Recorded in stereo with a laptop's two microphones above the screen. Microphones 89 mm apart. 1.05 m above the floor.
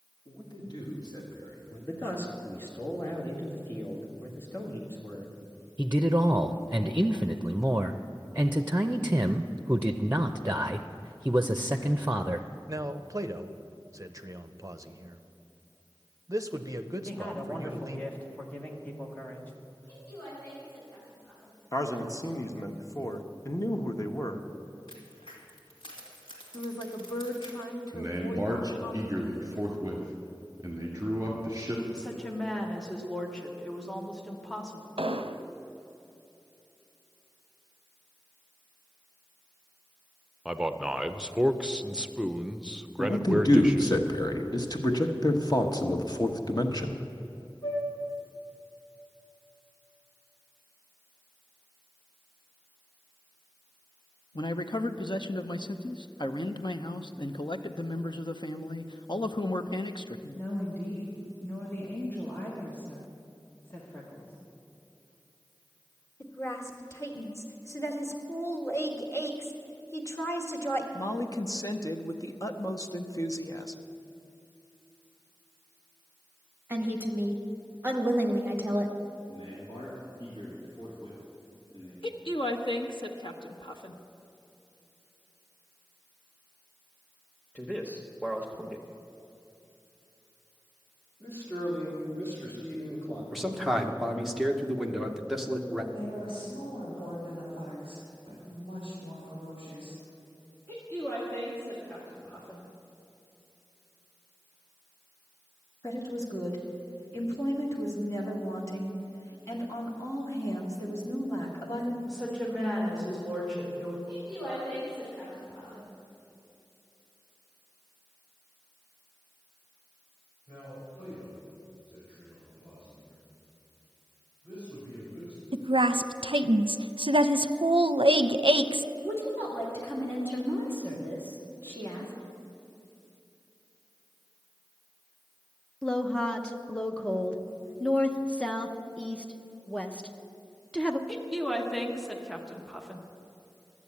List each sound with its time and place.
0.2 s a man speaking: 60° left (ahead or behind), 1.9 m; by 1.6 s 40° left (ahead or behind), 3 m
1.7 s a man speaking: 25° left (ahead or behind), 1.7 m
5.8 s a man speaking: 25° right (ahead or behind), 0.5 m
12.7 s a man speaking: 40° right (ahead or behind), 0.6 m
17.1 s a man speaking: 20° left (ahead or behind), 1.3 m
19.9 s a woman speaking: 15° left (ahead or behind), 5 m
21.7 s a man speaking: 35° left (ahead or behind), 1.1 m
24.9 s a crack: 75° left (ahead or behind), 2.5 m
26.5 s a woman speaking: 50° left (ahead or behind), 1.6 m
27.9 s a man speaking: 30° right (ahead or behind), 1.9 m
31.9 s a woman speaking: 10° left (ahead or behind), 1.0 m
35.0 s an explosion: 80° right, 0.6 m
40.5 s a man speaking: 10° right (ahead or behind), 0.6 m
43.0 s a man speaking: 45° left (ahead or behind), 1.2 m
47.6 s a flute: 70° left (ahead or behind), 4.5 m
54.4 s a man speaking: 55° left (ahead or behind), 0.6 m
60.4 s a woman speaking: 20° left (ahead or behind), 1.2 m
66.2 s a woman speaking: 30° left (ahead or behind), 1.4 m
70.9 s a woman speaking: 40° left (ahead or behind), 0.7 m
76.7 s a woman speaking: 25° right (ahead or behind), 1.2 m
79.3 s a man speaking: 70° left (ahead or behind), 2.5 m
82.0 s a woman speaking: 65° left (ahead or behind), 1.3 m
87.5 s a man speaking: 15° left (ahead or behind), 1.1 m
91.2 s a man speaking: 25° left (ahead or behind), 3.5 m
93.3 s a man speaking: 5° right (ahead or behind), 0.8 m
95.9 s a woman speaking: 70° left (ahead or behind), 4.5 m
100.7 s a woman speaking: 25° left (ahead or behind), 1.8 m
105.8 s a woman speaking: 35° left (ahead or behind), 1.9 m
112.0 s a woman speaking: 5° left (ahead or behind), 4 m
114.1 s a woman speaking: centre (ahead or behind), 3 m
120.5 s a man speaking: 20° left (ahead or behind), 4 m
125.5 s a woman speaking: 70° right (ahead or behind), 0.6 m
128.9 s a woman speaking: 25° left (ahead or behind), 2 m
135.8 s a woman speaking: 10° left (ahead or behind), 0.6 m
141.1 s a woman speaking: 5° left (ahead or behind), 0.8 m